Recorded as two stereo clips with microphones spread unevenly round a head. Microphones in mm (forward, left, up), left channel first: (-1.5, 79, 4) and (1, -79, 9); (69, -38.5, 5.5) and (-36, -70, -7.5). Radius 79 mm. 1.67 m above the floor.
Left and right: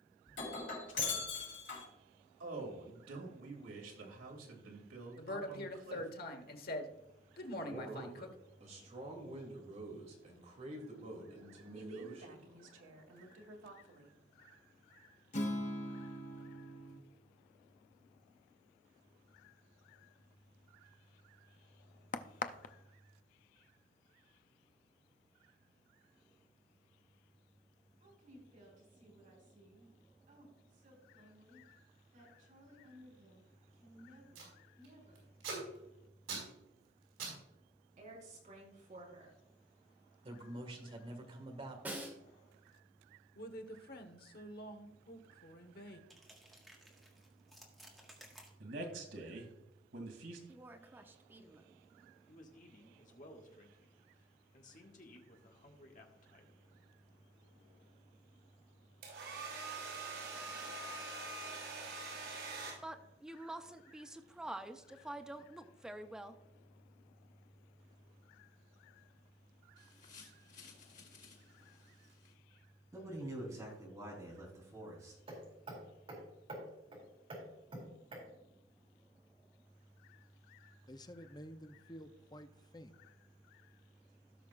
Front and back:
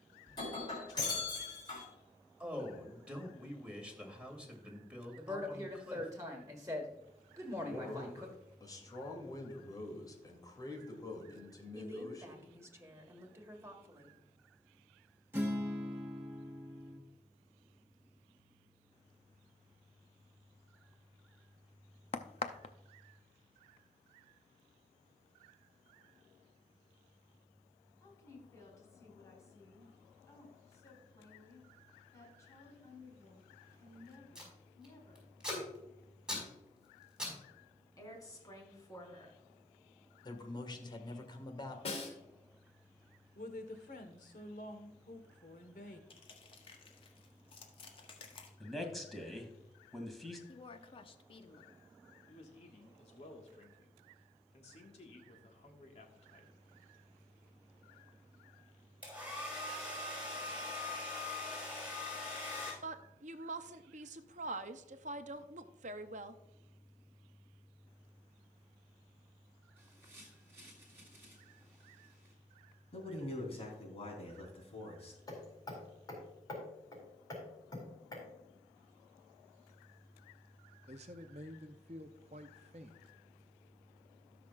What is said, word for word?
Oh, don't we wish the house had been built? Bert appeared a third time and said, "Good morning, my fine cook." A strong wind arose and craved the boat into mid-ocean. He leaned back in his chair and looked at her thoughtfully. How can you fail to see what I see? Oh, so plainly, that Charlie Underwood can never, never. Eric sprang for her. Their promotions had never come about. Were they the friends so long hoped for in vain? The next day, when the feast... He wore a crushed beetle. He was eating as well as drinking, and seemed to eat with a hungry appetite. But you mustn't be surprised if I don't look very well. Nobody knew exactly why they had left the forest. They said it made them feel quite faint.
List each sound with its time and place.
0.3 s breaking glass: 80° left, 4.5 m
2.4 s a man speaking: 85° right, 3 m
5.2 s a man speaking: 125° left, 1.4 m
7.6 s a man speaking: 40° right, 2.5 m
11.8 s a woman speaking: 100° right, 1.8 m
15.3 s a guitar: 120° left, 1.2 m
22.1 s a crack: 50° left, 0.5 m
28.0 s a woman speaking: 45° right, 5 m
34.4 s tape being pulled: 80° right, 5 m
38.0 s a woman speaking: 45° right, 4.5 m
40.2 s a man speaking: 30° right, 1.8 m
41.9 s a snare drum: 10° right, 2.5 m
43.4 s a woman speaking: 55° left, 1.3 m
46.1 s crushing: straight ahead, 1.6 m
48.6 s a man speaking: 75° right, 2.5 m
50.5 s a woman speaking: 15° right, 1.0 m
52.3 s a man speaking: 50° left, 1.5 m
59.0 s a hair dryer: 85° right, 5 m
62.8 s a woman speaking: 175° right, 0.7 m
69.8 s a bird: 120° left, 1.9 m
72.9 s a man speaking: 15° right, 3.5 m
75.3 s hammering: 35° right, 4 m
80.9 s a man speaking: 155° left, 0.6 m